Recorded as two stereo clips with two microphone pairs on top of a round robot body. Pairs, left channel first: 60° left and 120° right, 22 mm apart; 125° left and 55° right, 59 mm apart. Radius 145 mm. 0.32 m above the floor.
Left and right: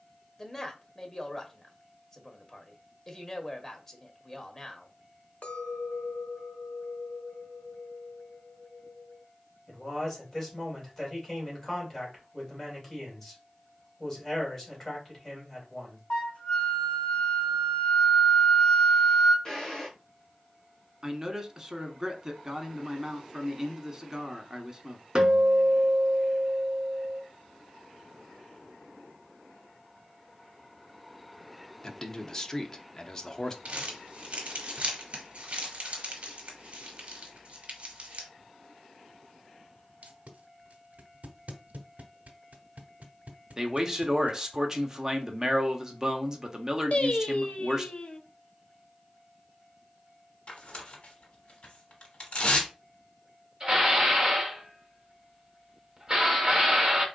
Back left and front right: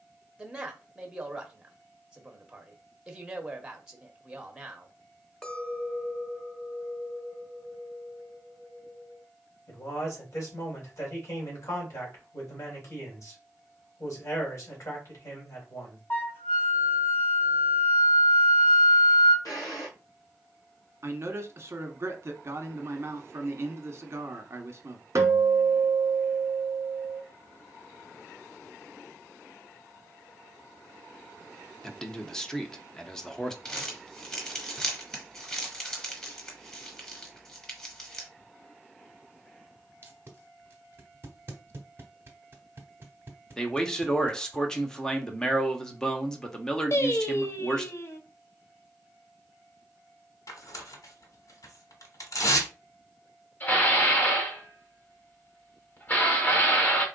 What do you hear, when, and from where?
0.4 s a man speaking: 30° left, 1.1 m
5.4 s a clink: 55° left, 1.1 m
9.7 s a man speaking: 140° left, 3 m
16.1 s a flute: 90° left, 1.5 m
19.4 s a drawer: 130° left, 2.5 m
21.0 s a man speaking: 70° right, 1.2 m
25.1 s a guitar: 85° right, 1.2 m
31.8 s a man speaking: 85° left, 0.9 m
33.6 s crumpling: 155° right, 1.2 m
40.0 s tape being pulled: 110° right, 0.8 m
43.6 s a man speaking: 175° right, 1.1 m
46.9 s singing: 90° left, 0.8 m
50.5 s tearing paper: 105° left, 1.2 m
53.6 s dishes clattering: 175° left, 1.5 m